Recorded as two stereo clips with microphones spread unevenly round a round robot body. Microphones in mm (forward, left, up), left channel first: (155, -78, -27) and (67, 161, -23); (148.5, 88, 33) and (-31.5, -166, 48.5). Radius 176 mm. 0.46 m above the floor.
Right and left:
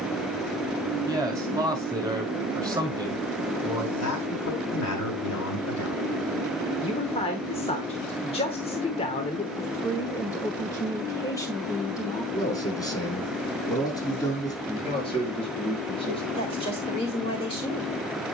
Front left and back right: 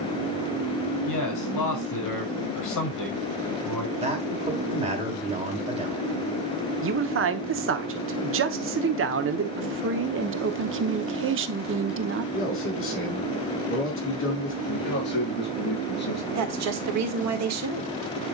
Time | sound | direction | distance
1.1 | a man speaking | 35° left | 6 m
4.0 | a man speaking | 50° right | 4 m
6.8 | a man speaking | 125° right | 0.9 m
9.6 | a woman speaking | 140° right | 0.8 m
12.3 | a man speaking | 5° left | 4.5 m
14.7 | a man speaking | straight ahead | 6.5 m
16.4 | a woman speaking | 140° right | 1.7 m